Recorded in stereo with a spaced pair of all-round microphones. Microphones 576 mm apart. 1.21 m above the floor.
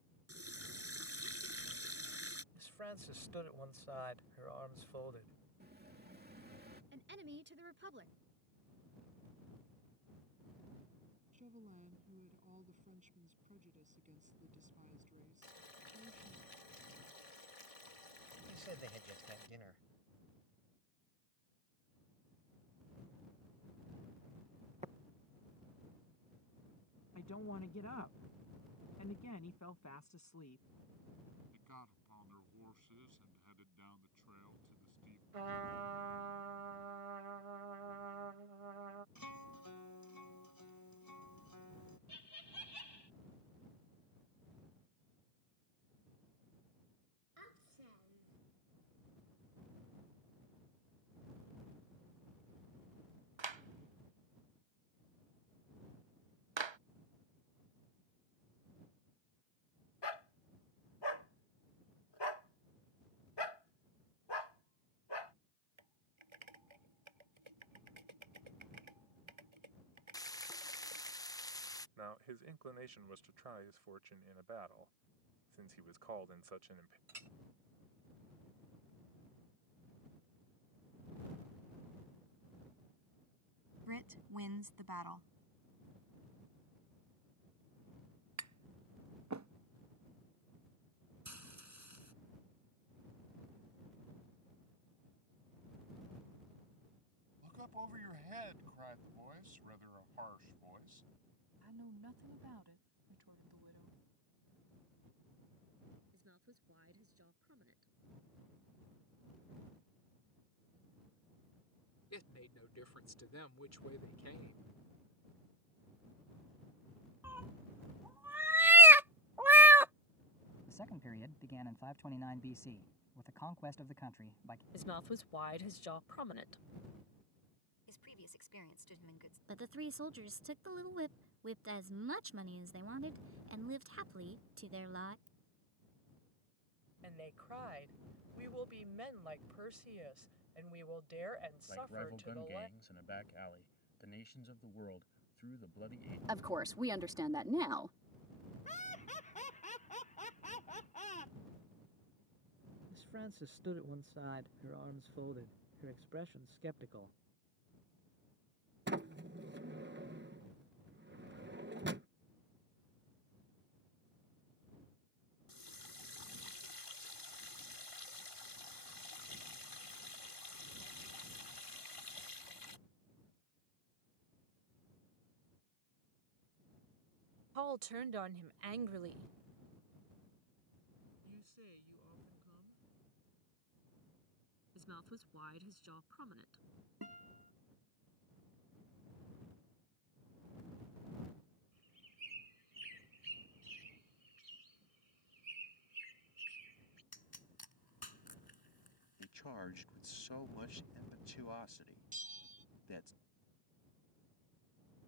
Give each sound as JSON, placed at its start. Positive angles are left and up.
{"t": 0.3, "sound": "a running tap", "side_deg": -25}
{"t": 2.5, "sound": "a man speaking", "side_deg": -85}
{"t": 5.6, "sound": "an explosion", "side_deg": -15}
{"t": 6.9, "sound": "a woman speaking", "side_deg": -20}
{"t": 11.3, "sound": "a woman speaking", "side_deg": -15}
{"t": 15.4, "sound": "boiling", "side_deg": 75}
{"t": 18.5, "sound": "a man speaking", "side_deg": -70}
{"t": 24.8, "sound": "tapping", "side_deg": -10}
{"t": 27.1, "sound": "a woman speaking", "side_deg": 30}
{"t": 31.5, "sound": "a man speaking", "side_deg": -30}
{"t": 35.3, "sound": "a trumpet", "side_deg": -65}
{"t": 39.1, "sound": "a guitar", "side_deg": 35}
{"t": 42.1, "sound": "laughter", "side_deg": 45}
{"t": 47.4, "sound": "a child speaking", "side_deg": -70}
{"t": 53.4, "sound": "a clap", "side_deg": -50}
{"t": 60.0, "sound": "a dog barking", "side_deg": 45}
{"t": 65.8, "sound": "typing on a keyboard", "side_deg": -55}
{"t": 70.1, "sound": "frying", "side_deg": 5}
{"t": 72.0, "sound": "a man speaking", "side_deg": -80}
{"t": 77.1, "sound": "a clink", "side_deg": -85}
{"t": 83.9, "sound": "a woman speaking", "side_deg": -35}
{"t": 88.4, "sound": "tapping", "side_deg": -30}
{"t": 91.2, "sound": "frying", "side_deg": -30}
{"t": 97.4, "sound": "a man speaking", "side_deg": -70}
{"t": 101.6, "sound": "a woman speaking", "side_deg": -40}
{"t": 106.1, "sound": "a woman speaking", "side_deg": -25}
{"t": 112.1, "sound": "a woman speaking", "side_deg": 25}
{"t": 117.2, "sound": "a cat meowing", "side_deg": -5}
{"t": 120.7, "sound": "a man speaking", "side_deg": 5}
{"t": 124.7, "sound": "a woman speaking", "side_deg": 80}
{"t": 127.9, "sound": "a woman speaking", "side_deg": 35}
{"t": 129.5, "sound": "a woman speaking", "side_deg": -25}
{"t": 135.3, "sound": "a ringtone", "side_deg": -35}
{"t": 137.0, "sound": "a woman speaking", "side_deg": -85}
{"t": 141.7, "sound": "a man speaking", "side_deg": 15}
{"t": 146.3, "sound": "a woman speaking", "side_deg": -5}
{"t": 148.7, "sound": "laughter", "side_deg": 15}
{"t": 152.9, "sound": "a man speaking", "side_deg": -20}
{"t": 158.9, "sound": "a sliding door", "side_deg": -20}
{"t": 165.5, "sound": "a running tap", "side_deg": 65}
{"t": 177.6, "sound": "a woman speaking", "side_deg": -75}
{"t": 181.2, "sound": "a woman speaking", "side_deg": -90}
{"t": 184.8, "sound": "a woman speaking", "side_deg": -25}
{"t": 187.0, "sound": "a guitar", "side_deg": -40}
{"t": 191.7, "sound": "a bird", "side_deg": -80}
{"t": 197.1, "sound": "a pop", "side_deg": 40}
{"t": 199.2, "sound": "a man speaking", "side_deg": 45}
{"t": 202.1, "sound": "a bell", "side_deg": -15}